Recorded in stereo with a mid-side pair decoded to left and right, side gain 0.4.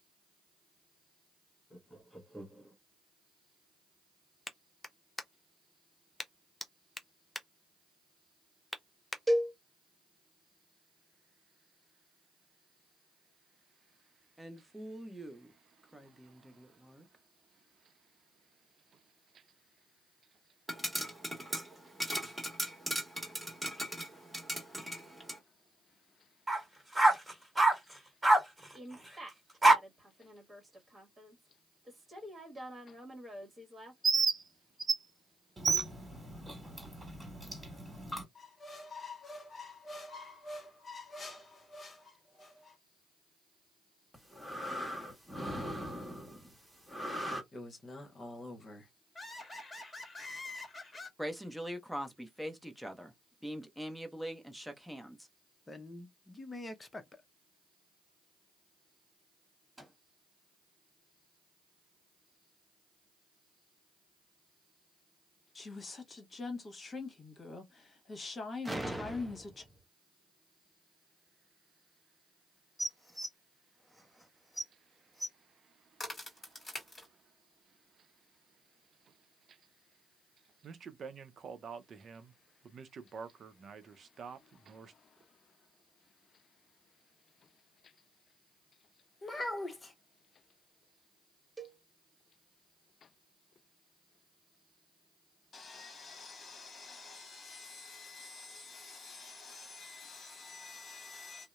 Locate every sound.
1.7 s laughter: 25° left, 1.2 m; by 2.8 s 10° right, 1.0 m
4.5 s a clap: 15° left, 0.5 m
9.3 s a cowbell: 10° right, 1.6 m
14.4 s a woman speaking: 5° right, 1.0 m
20.7 s a pop: 5° right, 1.5 m
26.5 s a dog barking: 15° right, 1.7 m
28.7 s a woman speaking: 15° right, 1.3 m
34.0 s a bird: 40° right, 0.5 m
35.6 s chewing: 10° right, 1.9 m
38.4 s a squeak: 40° left, 1.1 m
44.1 s breathing: 5° right, 1.3 m
47.5 s a man speaking: 45° left, 1.1 m
49.1 s laughter: 30° left, 1.3 m
51.2 s a woman speaking: 5° left, 0.8 m
55.7 s a man speaking: 25° left, 0.7 m
59.8 s a microwave: 15° right, 1.8 m
65.5 s a woman speaking: 40° left, 1.3 m
68.7 s an explosion: 10° right, 0.7 m
72.8 s dishes clattering: 5° left, 0.8 m
76.0 s a crack: 35° left, 1.6 m
80.6 s a man speaking: 55° right, 0.6 m
89.2 s a child speaking: 35° left, 0.9 m
91.6 s a cowbell: 15° right, 0.6 m
95.5 s sawing: 50° left, 1.1 m